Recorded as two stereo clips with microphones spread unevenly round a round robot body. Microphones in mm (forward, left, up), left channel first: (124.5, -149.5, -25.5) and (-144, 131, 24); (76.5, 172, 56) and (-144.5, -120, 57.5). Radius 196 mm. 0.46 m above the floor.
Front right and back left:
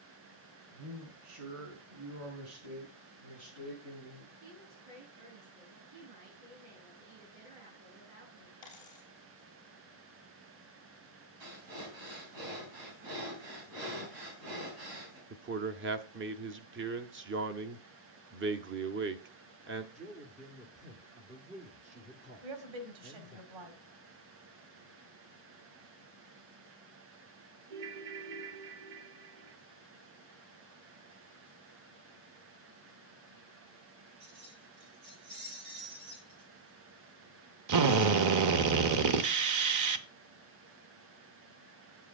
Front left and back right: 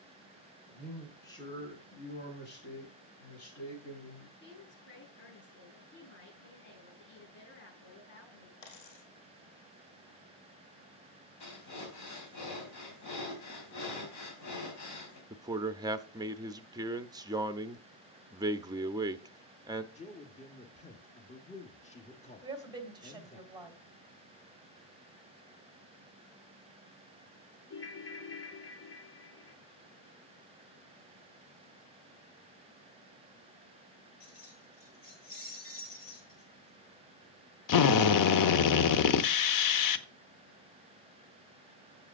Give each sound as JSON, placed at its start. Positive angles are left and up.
{"t": 0.7, "sound": "a man speaking", "azimuth_deg": 140, "distance_m": 4.5}
{"t": 4.4, "sound": "a woman speaking", "azimuth_deg": 115, "distance_m": 6.5}
{"t": 8.6, "sound": "a dropped coin", "azimuth_deg": 35, "distance_m": 3.0}
{"t": 11.4, "sound": "breathing", "azimuth_deg": 95, "distance_m": 3.5}
{"t": 15.3, "sound": "a man speaking", "azimuth_deg": 165, "distance_m": 0.7}
{"t": 19.9, "sound": "a man speaking", "azimuth_deg": 75, "distance_m": 1.2}
{"t": 22.4, "sound": "a woman speaking", "azimuth_deg": 155, "distance_m": 2.5}
{"t": 27.7, "sound": "a ringtone", "azimuth_deg": 110, "distance_m": 1.2}
{"t": 34.2, "sound": "keys jangling", "azimuth_deg": 110, "distance_m": 8.0}
{"t": 37.7, "sound": "a drill", "azimuth_deg": 85, "distance_m": 0.8}